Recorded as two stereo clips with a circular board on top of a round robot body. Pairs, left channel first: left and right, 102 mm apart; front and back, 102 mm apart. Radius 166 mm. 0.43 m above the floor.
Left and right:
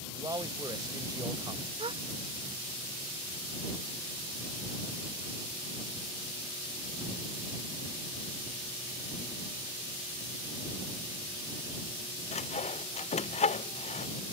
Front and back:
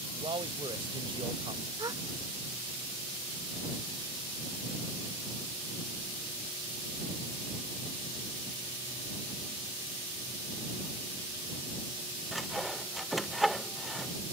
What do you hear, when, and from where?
0.1 s a man speaking: 140° right
1.8 s a gasp: 125° right
12.3 s sawing: 90° left